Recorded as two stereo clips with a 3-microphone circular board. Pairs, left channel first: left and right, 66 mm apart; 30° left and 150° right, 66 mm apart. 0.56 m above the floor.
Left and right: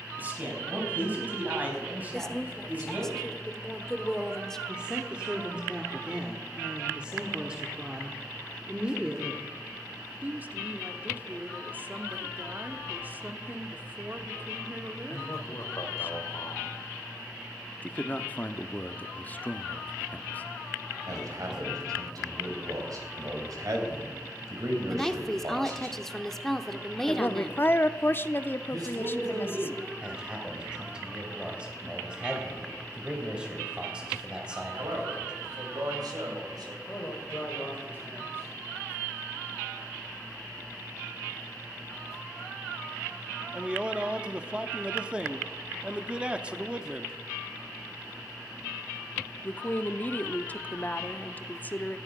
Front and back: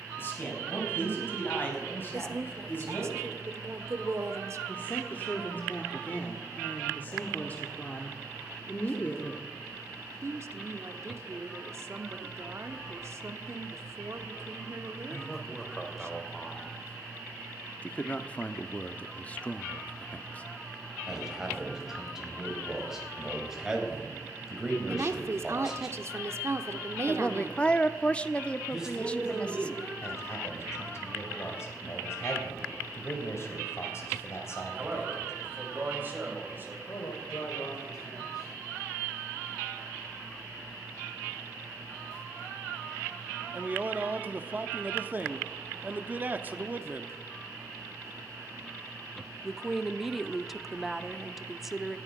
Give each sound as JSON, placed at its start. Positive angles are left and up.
{"t": 0.2, "sound": "a man speaking", "azimuth_deg": -25, "distance_m": 4.5}
{"t": 2.1, "sound": "a woman speaking", "azimuth_deg": 170, "distance_m": 1.3}
{"t": 4.7, "sound": "a woman speaking", "azimuth_deg": -20, "distance_m": 1.4}
{"t": 10.2, "sound": "a woman speaking", "azimuth_deg": -140, "distance_m": 1.1}
{"t": 15.1, "sound": "a man speaking", "azimuth_deg": 120, "distance_m": 3.0}
{"t": 17.8, "sound": "a man speaking", "azimuth_deg": 65, "distance_m": 0.7}
{"t": 21.1, "sound": "a man speaking", "azimuth_deg": -65, "distance_m": 3.5}
{"t": 24.9, "sound": "a woman speaking", "azimuth_deg": 175, "distance_m": 1.0}
{"t": 27.1, "sound": "a woman speaking", "azimuth_deg": 85, "distance_m": 0.6}
{"t": 28.7, "sound": "a man speaking", "azimuth_deg": -70, "distance_m": 4.5}
{"t": 30.0, "sound": "a man speaking", "azimuth_deg": -15, "distance_m": 2.5}
{"t": 34.8, "sound": "a man speaking", "azimuth_deg": -90, "distance_m": 4.0}
{"t": 36.9, "sound": "a man speaking", "azimuth_deg": 40, "distance_m": 2.5}
{"t": 43.5, "sound": "a man speaking", "azimuth_deg": -145, "distance_m": 0.8}
{"t": 49.4, "sound": "a woman speaking", "azimuth_deg": 125, "distance_m": 0.6}